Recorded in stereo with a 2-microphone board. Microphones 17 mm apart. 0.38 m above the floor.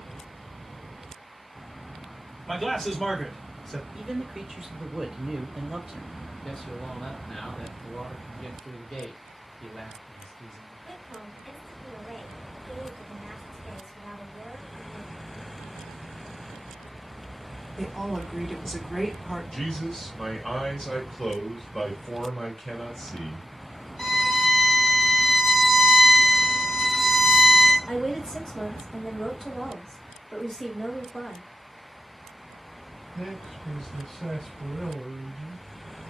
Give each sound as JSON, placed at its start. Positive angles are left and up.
{"t": 2.5, "sound": "a man speaking", "side_deg": 20, "distance_m": 1.3}
{"t": 3.9, "sound": "a man speaking", "side_deg": -15, "distance_m": 0.8}
{"t": 6.4, "sound": "a man speaking", "side_deg": 25, "distance_m": 1.0}
{"t": 10.8, "sound": "a woman speaking", "side_deg": 15, "distance_m": 2.0}
{"t": 17.8, "sound": "a woman speaking", "side_deg": 5, "distance_m": 1.0}
{"t": 19.5, "sound": "a man speaking", "side_deg": 25, "distance_m": 1.4}
{"t": 24.0, "sound": "a violin", "side_deg": 10, "distance_m": 1.1}
{"t": 27.9, "sound": "a woman speaking", "side_deg": 30, "distance_m": 1.0}
{"t": 33.1, "sound": "a man speaking", "side_deg": 35, "distance_m": 1.8}